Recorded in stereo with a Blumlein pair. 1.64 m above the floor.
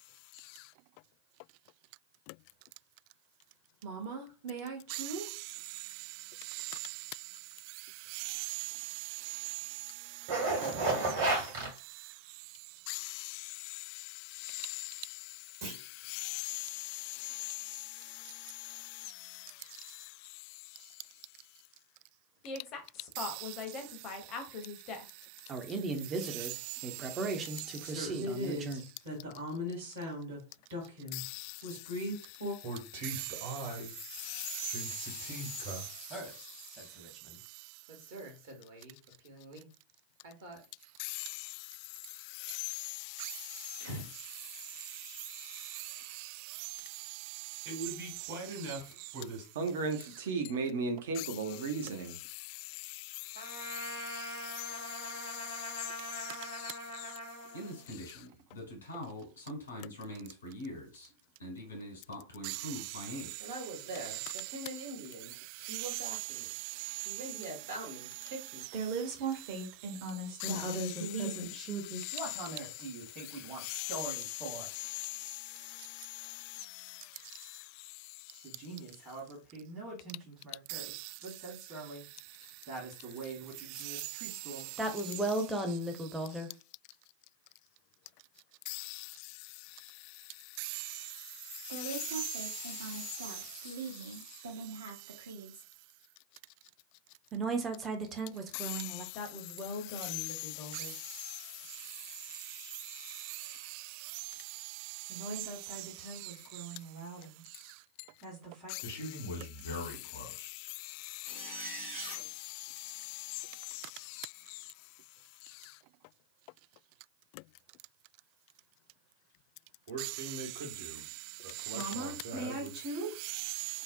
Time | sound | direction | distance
3.8 | a woman speaking | 50° right | 0.8 m
10.3 | a zipper | 50° right | 1.1 m
15.6 | a clunk | 40° right | 0.8 m
22.4 | a woman speaking | 35° left | 0.6 m
25.5 | a man speaking | 25° right | 0.5 m
27.8 | a woman speaking | 60° right | 1.2 m
32.6 | a man speaking | 55° right | 1.1 m
36.1 | a man speaking | 25° right | 0.8 m
37.9 | a man speaking | 55° right | 0.9 m
43.8 | breathing | 70° right | 1.1 m
47.6 | a man speaking | 45° right | 1.3 m
49.5 | a man speaking | 55° right | 0.5 m
53.4 | a trumpet | 65° right | 1.2 m
57.5 | a man speaking | 70° left | 1.1 m
63.4 | a man speaking | 65° right | 1.1 m
68.7 | a woman speaking | 45° right | 0.8 m
70.4 | a woman speaking | 20° right | 0.7 m
72.1 | a man speaking | 35° right | 0.9 m
78.4 | a man speaking | 35° right | 1.0 m
84.8 | a woman speaking | 5° right | 0.6 m
91.7 | a woman speaking | 70° right | 0.8 m
97.3 | a woman speaking | 25° right | 0.5 m
99.1 | a woman speaking | 40° left | 0.6 m
105.1 | a woman speaking | 40° right | 1.2 m
108.8 | a man speaking | 60° left | 1.0 m
111.3 | a zipper | 55° right | 0.8 m
119.9 | a man speaking | 60° right | 0.9 m
121.7 | a woman speaking | 45° right | 1.3 m